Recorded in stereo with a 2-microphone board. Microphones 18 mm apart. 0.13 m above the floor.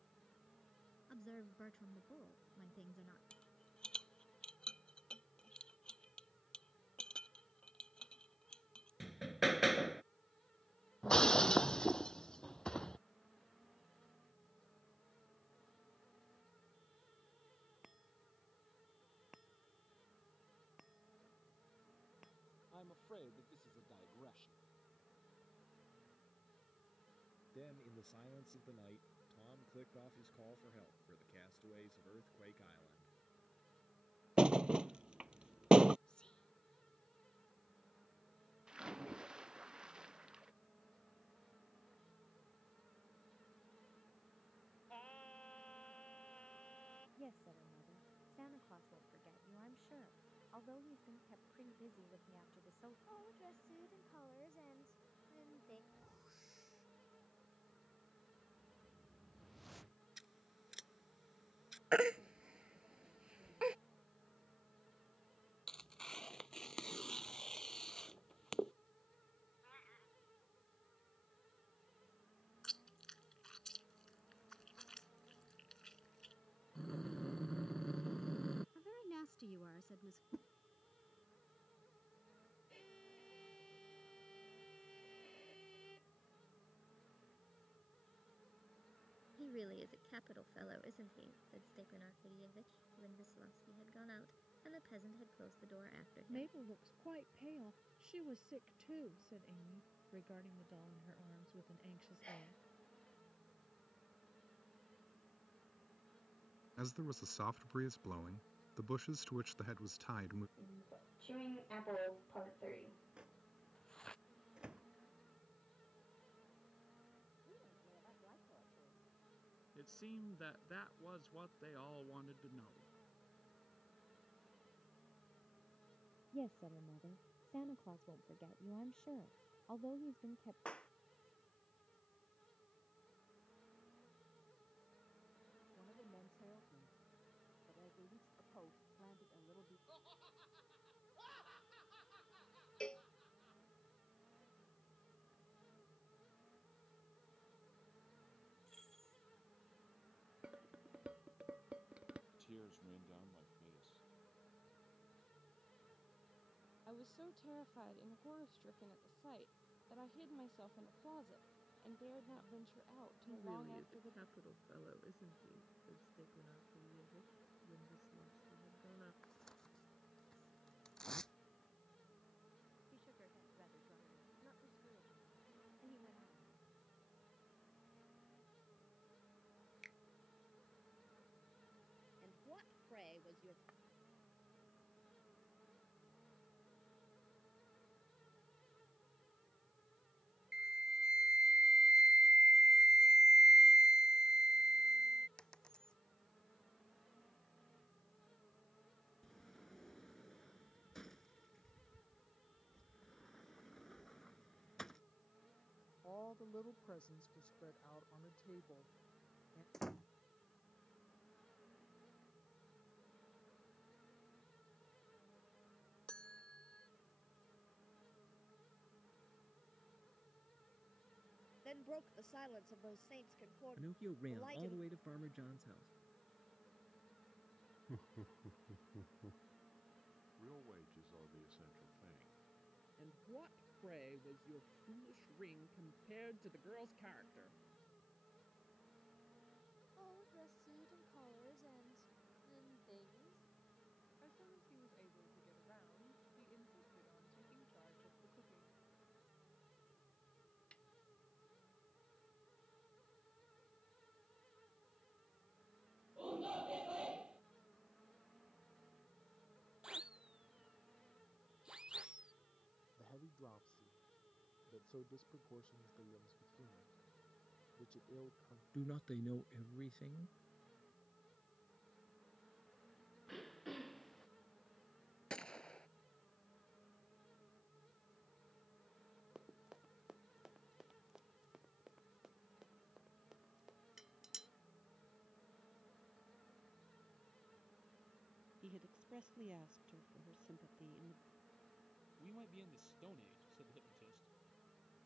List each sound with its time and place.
1.1 s a woman speaking: 35° left (ahead or behind)
3.3 s a rattle: 50° left (ahead or behind)
9.0 s hammering: 5° right (ahead or behind)
11.0 s breaking glass: 50° left (ahead or behind)
17.8 s a chime: 15° right (ahead or behind)
22.7 s a man speaking: 25° left (ahead or behind)
27.5 s a man speaking: 20° left (ahead or behind)
34.4 s a thud: 65° right (ahead or behind)
36.1 s whispering: 50° left (ahead or behind)
38.7 s a splash: 45° right (ahead or behind)
44.9 s singing: 80° left
47.2 s a woman speaking: 5° right (ahead or behind)
53.1 s a woman speaking: 40° left (ahead or behind)
55.9 s a whoosh: 15° right (ahead or behind)
58.4 s a whoosh: centre (ahead or behind)
60.2 s scissors: 15° right (ahead or behind)
61.9 s a baby crying: 60° right (ahead or behind)
65.7 s tearing paper: 40° left (ahead or behind)
69.6 s a cat meowing: 65° left (ahead or behind)
72.6 s chewing: 30° left (ahead or behind)
76.8 s breathing: 25° left (ahead or behind)
78.8 s a woman speaking: 25° left (ahead or behind)
80.3 s a whoosh: 10° right (ahead or behind)
82.7 s a violin: 35° left (ahead or behind)
89.4 s a woman speaking: 15° right (ahead or behind)
96.3 s a woman speaking: 40° right (ahead or behind)
102.2 s a sneeze: 85° left
106.8 s a man speaking: 15° right (ahead or behind)
110.6 s chewing: 40° left (ahead or behind)
113.2 s a microwave: 65° right (ahead or behind)
117.5 s a woman speaking: 20° left (ahead or behind)
119.8 s a man speaking: 25° left (ahead or behind)
126.3 s a woman speaking: 35° left (ahead or behind)
130.7 s a clap: 80° left
135.8 s a woman speaking: 55° left (ahead or behind)
139.9 s laughter: centre (ahead or behind)
142.8 s a cowbell: 60° left (ahead or behind)
148.7 s keys jangling: 25° left (ahead or behind)
150.4 s dishes clattering: 80° right
152.3 s a man speaking: 20° right (ahead or behind)
156.9 s a woman speaking: 10° left (ahead or behind)
163.2 s a woman speaking: 25° right (ahead or behind)
169.2 s tearing paper: 30° left (ahead or behind)
172.9 s a woman speaking: 65° right (ahead or behind)
179.8 s a finger snap: 10° right (ahead or behind)
182.2 s a woman speaking: 5° right (ahead or behind)
183.7 s footsteps: 55° right (ahead or behind)
190.5 s a flute: 45° right (ahead or behind)
195.4 s a dropped coin: 50° left (ahead or behind)
199.2 s a sliding door: 25° left (ahead or behind)
206.0 s a woman speaking: 75° left (ahead or behind)
209.7 s a door slam: 20° left (ahead or behind)
216.1 s a bell: 50° left (ahead or behind)
221.7 s a woman speaking: 35° left (ahead or behind)
223.8 s a man speaking: 25° right (ahead or behind)
227.9 s laughter: 60° left (ahead or behind)
230.4 s a man speaking: 65° right (ahead or behind)
233.0 s a woman speaking: 15° right (ahead or behind)
240.0 s a woman speaking: 15° left (ahead or behind)
244.2 s a woman speaking: 75° left (ahead or behind)
250.7 s a snare drum: 85° left
256.2 s a shout: 60° right (ahead or behind)
259.8 s a siren: 45° right (ahead or behind); by 262.3 s 50° right (ahead or behind)
263.0 s a man speaking: 65° left (ahead or behind)
268.7 s a man speaking: 45° left (ahead or behind)
273.3 s throat clearing: 5° left (ahead or behind)
275.3 s a gunshot: 55° left (ahead or behind)
279.4 s running footsteps: 35° right (ahead or behind); by 283.8 s 25° right (ahead or behind)
284.0 s dishes clattering: 25° right (ahead or behind)
288.6 s a woman speaking: 65° right (ahead or behind)
292.2 s a man speaking: 30° right (ahead or behind)